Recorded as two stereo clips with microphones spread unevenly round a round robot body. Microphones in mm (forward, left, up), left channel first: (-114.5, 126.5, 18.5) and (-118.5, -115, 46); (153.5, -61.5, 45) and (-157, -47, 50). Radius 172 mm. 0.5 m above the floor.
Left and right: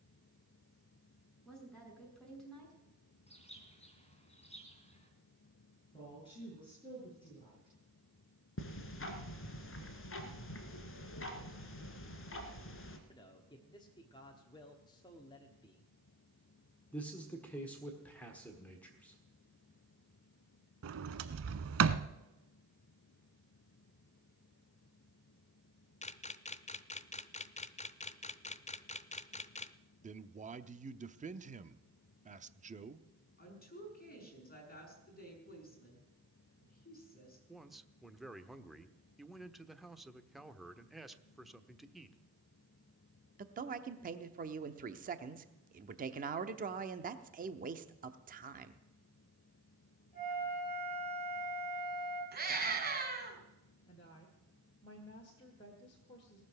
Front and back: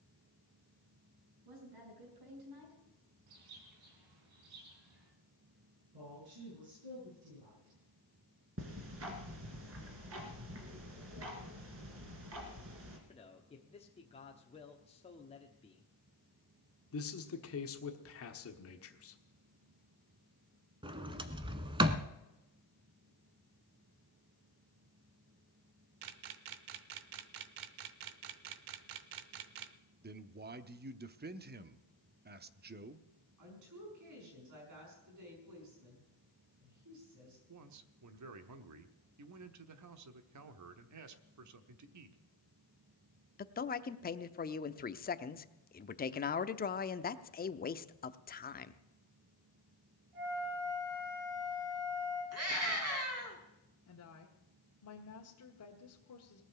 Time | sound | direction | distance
1.4 | a woman speaking | 175° left | 7 m
3.3 | a bird | 155° left | 3 m
5.9 | a woman speaking | 160° left | 9 m
8.6 | ticking | 125° left | 2 m
13.1 | a man speaking | 50° left | 1.2 m
16.9 | a man speaking | 15° left | 1.4 m
20.8 | a sliding door | 110° right | 0.9 m
26.0 | a camera shutter | 150° left | 0.7 m
30.0 | a man speaking | 145° right | 0.8 m
33.4 | a woman speaking | 140° left | 6 m
37.5 | a man speaking | 175° left | 1.2 m
43.4 | a man speaking | 45° right | 0.8 m
50.1 | a flute | 140° left | 9 m
52.3 | a scream | 145° right | 4.5 m
53.9 | a woman speaking | 25° left | 1.6 m